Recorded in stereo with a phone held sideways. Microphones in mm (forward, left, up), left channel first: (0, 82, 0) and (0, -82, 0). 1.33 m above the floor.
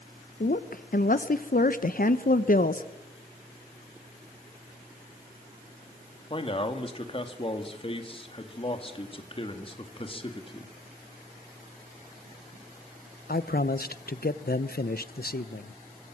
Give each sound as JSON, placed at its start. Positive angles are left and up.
{"t": 0.4, "sound": "a woman speaking", "side_deg": 60, "distance_m": 0.8}
{"t": 6.3, "sound": "a man speaking", "side_deg": 35, "distance_m": 2.0}
{"t": 13.3, "sound": "a man speaking", "side_deg": 70, "distance_m": 0.8}